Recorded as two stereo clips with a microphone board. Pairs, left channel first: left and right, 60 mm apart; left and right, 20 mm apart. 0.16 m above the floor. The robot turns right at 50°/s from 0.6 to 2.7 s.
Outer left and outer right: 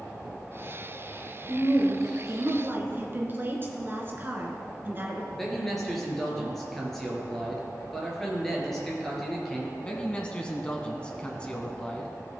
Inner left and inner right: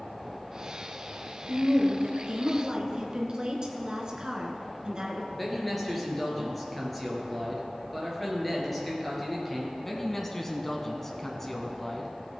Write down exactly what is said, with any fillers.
He looked like he'd been played to the last card, and that it Begging Master's indulgence, Kanzio replied. But our friend Ned is concocting a cake. Begging Master's indulgence, Kanzio replied.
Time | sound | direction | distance
1.5 | a woman speaking | 110° right | 2.5 m
5.3 | a man speaking | 5° left (ahead or behind) | 3 m
9.8 | a man speaking | 15° left (ahead or behind) | 1.0 m